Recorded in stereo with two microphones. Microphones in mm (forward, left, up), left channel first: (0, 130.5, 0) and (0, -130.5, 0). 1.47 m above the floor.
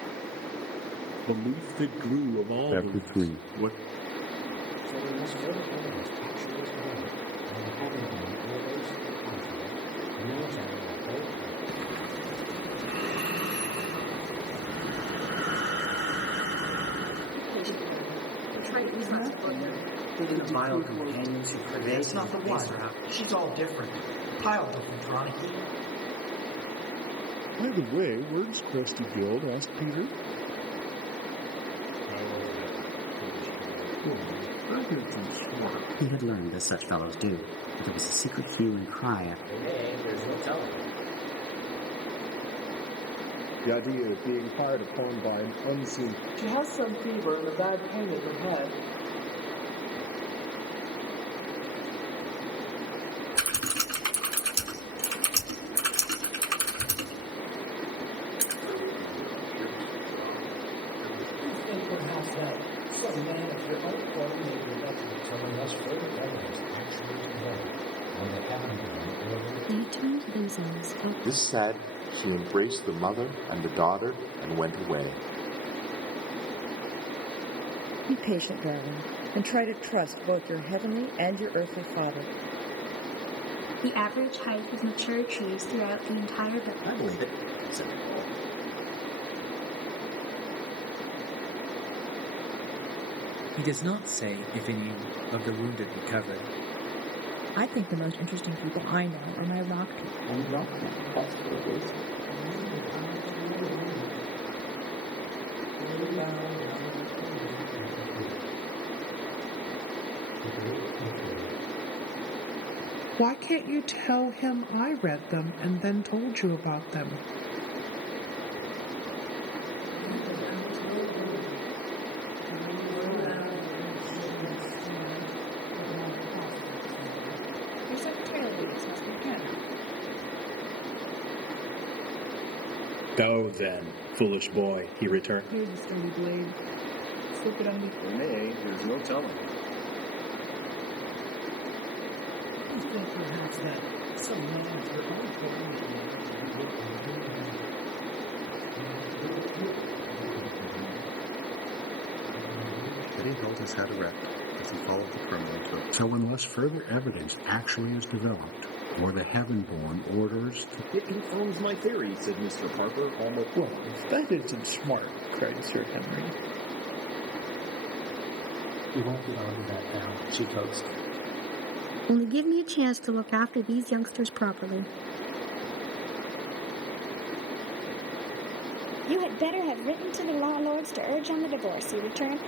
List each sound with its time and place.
1.3 s a man speaking: 40° right (ahead or behind), 1.7 m; by 3.7 s 75° right (ahead or behind), 1.1 m
2.7 s a man speaking: 10° left (ahead or behind), 0.8 m
4.9 s a man speaking: centre (ahead or behind), 4.5 m
11.7 s breathing: 40° right (ahead or behind), 6 m
17.4 s a woman speaking: 70° right (ahead or behind), 5.5 m
18.8 s a woman speaking: 15° right (ahead or behind), 3 m
20.3 s a man speaking: 65° left (ahead or behind), 3.5 m
21.9 s a man speaking: 70° left (ahead or behind), 5.5 m
27.6 s a man speaking: 35° right (ahead or behind), 0.5 m
32.1 s a man speaking: 25° left (ahead or behind), 9 m
34.0 s a man speaking: 70° left (ahead or behind), 1.9 m
36.0 s a man speaking: 80° left, 1.2 m
39.5 s a man speaking: 45° left (ahead or behind), 5 m
43.6 s a man speaking: 35° left (ahead or behind), 1.0 m
46.4 s a woman speaking: 25° left (ahead or behind), 3.5 m
53.4 s typing on a keyboard: 75° right (ahead or behind), 4.5 m
58.6 s a man speaking: 50° right (ahead or behind), 5.5 m
61.4 s a man speaking: 20° left (ahead or behind), 7 m
65.2 s a man speaking: 20° left (ahead or behind), 7 m
69.7 s a woman speaking: 55° right (ahead or behind), 1.5 m
71.2 s a man speaking: 15° right (ahead or behind), 1.4 m
78.1 s a woman speaking: 30° right (ahead or behind), 0.7 m
83.8 s a woman speaking: 80° left, 2.5 m
86.8 s a man speaking: 50° left (ahead or behind), 2 m
93.6 s a man speaking: 45° right (ahead or behind), 1.1 m
97.6 s a woman speaking: 45° right (ahead or behind), 0.9 m
100.3 s a woman speaking: 30° left (ahead or behind), 4.5 m
102.3 s a woman speaking: 20° right (ahead or behind), 8 m
107.8 s a man speaking: 45° left (ahead or behind), 4 m
113.2 s a woman speaking: 40° left (ahead or behind), 1.2 m
119.9 s a woman speaking: 70° left (ahead or behind), 9.5 m
122.5 s a woman speaking: 85° left, 7.5 m
127.9 s a woman speaking: 40° left (ahead or behind), 3 m
133.2 s a man speaking: 35° right (ahead or behind), 1.0 m
135.5 s a woman speaking: 75° right (ahead or behind), 1.0 m
138.0 s a man speaking: 40° left (ahead or behind), 1.9 m
142.7 s a man speaking: 65° right (ahead or behind), 2 m
146.8 s a man speaking: 40° left (ahead or behind), 8 m
153.2 s a man speaking: 60° left (ahead or behind), 1.1 m
155.9 s a man speaking: 70° left (ahead or behind), 1.0 m
160.9 s a man speaking: 40° right (ahead or behind), 1.1 m
163.6 s a man speaking: 35° right (ahead or behind), 1.3 m
168.9 s a man speaking: 20° right (ahead or behind), 3 m
172.1 s a woman speaking: 55° right (ahead or behind), 0.6 m
179.1 s a woman speaking: 25° right (ahead or behind), 0.9 m